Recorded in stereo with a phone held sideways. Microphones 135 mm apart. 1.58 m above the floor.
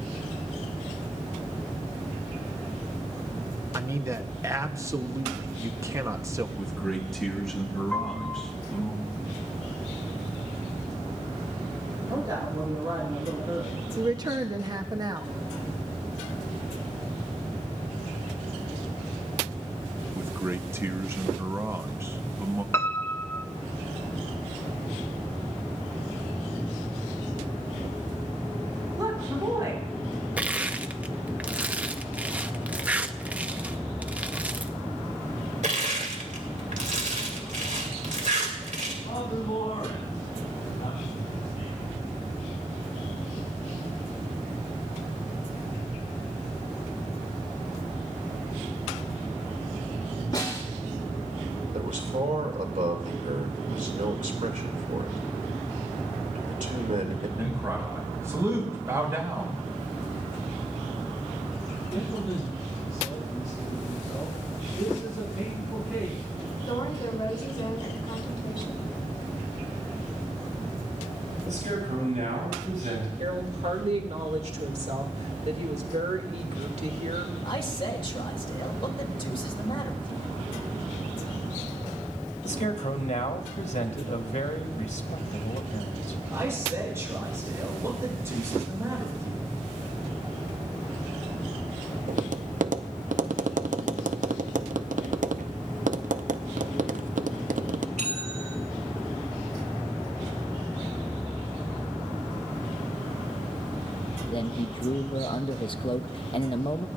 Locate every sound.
3.7 s a man speaking: 20° right (ahead or behind), 0.9 m
6.6 s a man speaking: 5° left (ahead or behind), 5 m
7.9 s a piano: 15° left (ahead or behind), 3 m
12.0 s a man speaking: 30° right (ahead or behind), 8.5 m
14.0 s a woman speaking: 30° right (ahead or behind), 0.9 m
20.1 s a man speaking: 20° right (ahead or behind), 0.9 m
22.7 s a piano: 20° left (ahead or behind), 0.7 m
29.0 s a woman speaking: 30° right (ahead or behind), 5.5 m
30.4 s crushing: 10° right (ahead or behind), 0.6 m
35.6 s crushing: 65° right (ahead or behind), 2.5 m
39.0 s a man speaking: 55° left (ahead or behind), 3.5 m
50.3 s a snare drum: 30° left (ahead or behind), 9 m
51.7 s a man speaking: 70° right (ahead or behind), 2.5 m
57.4 s a man speaking: 20° right (ahead or behind), 5.5 m
61.9 s a man speaking: 5° right (ahead or behind), 8 m
66.7 s a woman speaking: 35° left (ahead or behind), 6.5 m
71.5 s a man speaking: 70° right (ahead or behind), 9.5 m
73.2 s a woman speaking: 55° right (ahead or behind), 2 m
77.4 s a man speaking: 40° left (ahead or behind), 3 m
82.4 s a man speaking: 60° left (ahead or behind), 2 m
86.3 s a man speaking: 20° right (ahead or behind), 7.5 m
92.1 s tapping: 75° right (ahead or behind), 0.6 m
98.0 s a bell: 60° right (ahead or behind), 1.6 m
104.3 s a man speaking: 40° left (ahead or behind), 0.7 m